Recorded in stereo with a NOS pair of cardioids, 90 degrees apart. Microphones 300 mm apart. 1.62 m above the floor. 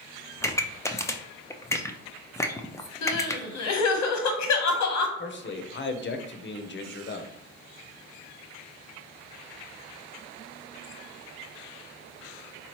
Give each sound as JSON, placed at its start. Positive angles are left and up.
{"t": 0.4, "sound": "a pop", "azimuth_deg": 10, "distance_m": 0.5}
{"t": 3.0, "sound": "crying", "azimuth_deg": 65, "distance_m": 1.1}
{"t": 5.2, "sound": "a man speaking", "azimuth_deg": 40, "distance_m": 0.8}